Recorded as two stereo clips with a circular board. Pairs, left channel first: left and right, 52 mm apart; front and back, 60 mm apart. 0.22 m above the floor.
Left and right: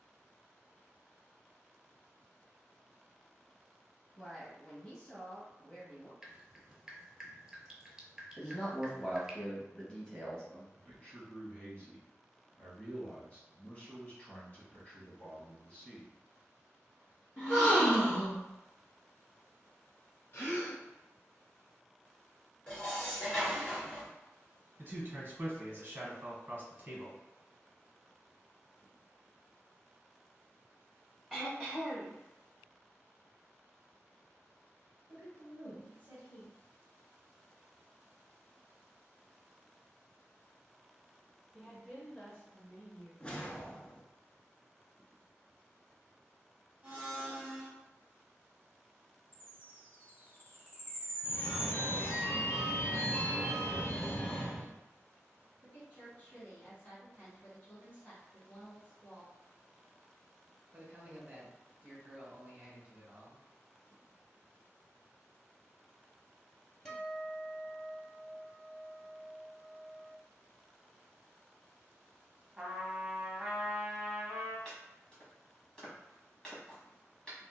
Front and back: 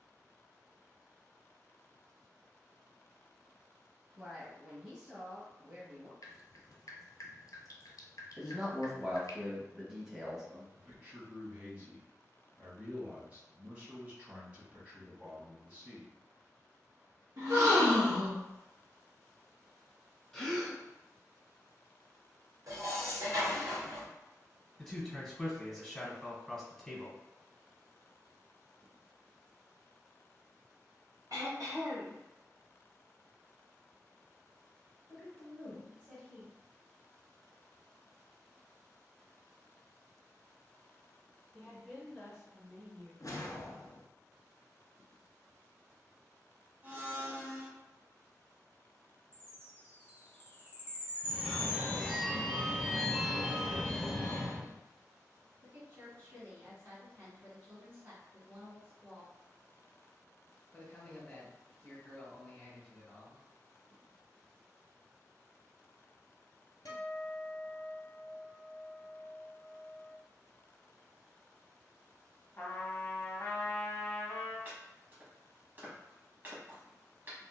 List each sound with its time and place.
4.2 s a woman speaking: 125° left, 1.0 m
6.2 s dripping: 10° right, 0.8 m
8.4 s a man speaking: 120° left, 1.0 m
10.8 s a man speaking: 130° left, 1.4 m
17.4 s a gasp: 155° left, 1.7 m
20.3 s a gasp: 85° left, 1.3 m
22.7 s dishes clattering: 160° left, 2.0 m
24.8 s a man speaking: 85° right, 1.5 m
31.3 s throat clearing: 170° left, 1.6 m
35.1 s a woman speaking: 75° right, 1.1 m
41.5 s a woman speaking: 85° left, 1.2 m
43.2 s a whoosh: 20° left, 0.5 m
46.8 s a blender: 140° right, 0.9 m
49.3 s a chime: 50° left, 1.1 m
51.2 s a phone ringing: 100° left, 1.5 m
55.6 s a woman speaking: 135° left, 1.9 m
60.7 s a man speaking: 60° right, 1.1 m
66.8 s a guitar: 10° left, 0.9 m
72.6 s a trumpet: 30° right, 1.1 m
74.7 s chopping: 150° left, 1.2 m